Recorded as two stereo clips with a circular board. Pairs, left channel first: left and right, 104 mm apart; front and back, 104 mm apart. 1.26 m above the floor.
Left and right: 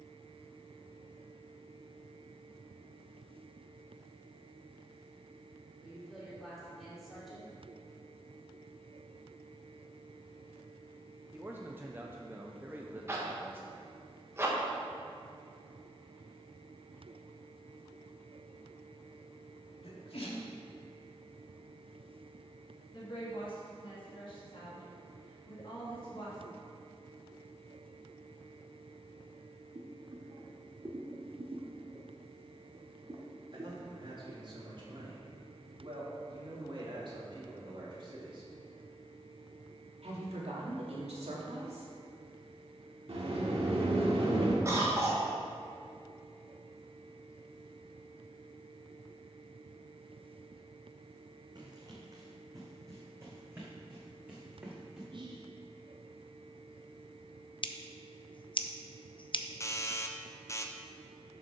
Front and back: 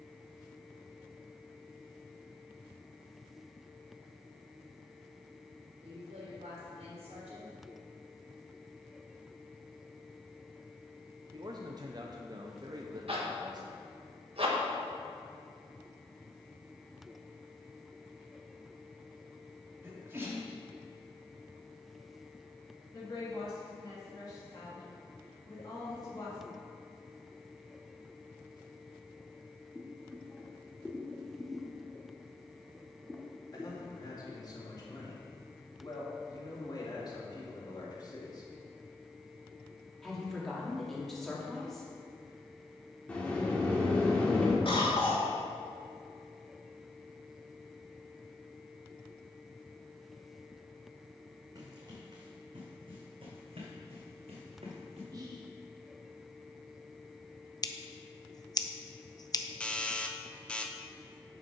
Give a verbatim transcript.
Illegal against Sergeant? The oarsman turned out to know very little about it. The brave oarsman rushes out with all his wasp. I thought that perhaps we had so much money. Well, you know the way it acts on people in the larger cities. Have you forgotten the eight surplus?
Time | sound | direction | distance
5.8 | a woman speaking | straight behind | 3.5 m
11.3 | a man speaking | 155° right | 0.6 m
13.1 | a zipper | 155° right | 1.4 m
19.8 | a sneeze | 115° left | 2.5 m
22.9 | a woman speaking | 55° left | 2 m
29.8 | boiling | 90° right | 1.1 m
33.5 | a man speaking | 50° right | 2.5 m
40.0 | a woman speaking | 85° right | 2 m
43.1 | a sliding door | 75° right | 1.5 m
44.6 | a cough | 30° right | 2.5 m
51.5 | running footsteps | 130° right | 3 m
55.1 | whispering | 125° right | 0.5 m
57.6 | scissors | 55° left | 0.5 m
59.6 | a doorbell | 70° left | 0.6 m